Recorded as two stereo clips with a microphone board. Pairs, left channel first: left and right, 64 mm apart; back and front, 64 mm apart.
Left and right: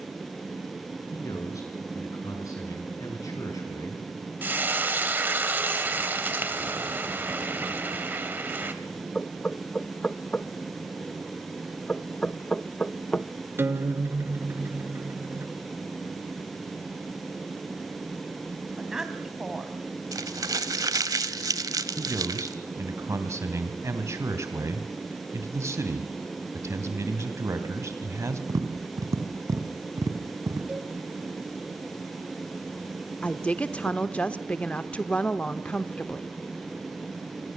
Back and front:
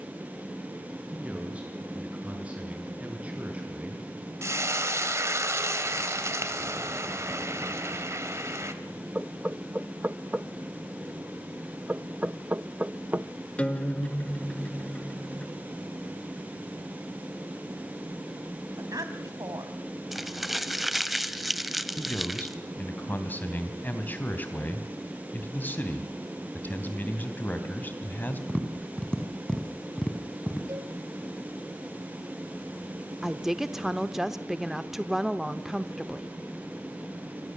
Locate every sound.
1.1 s a man speaking: 70° left, 6 m; by 4.0 s 65° left, 7.5 m
4.4 s frying: 35° right, 1.9 m
9.2 s knocking: 35° left, 0.5 m
13.6 s a guitar: 120° right, 1.3 m
18.8 s a woman speaking: 10° right, 3 m
20.1 s crumpling: 90° right, 0.9 m
22.0 s a man speaking: 125° right, 3 m
28.5 s tapping: 105° right, 3.5 m
30.7 s a cowbell: 20° right, 2 m
33.2 s a woman speaking: 80° left, 0.7 m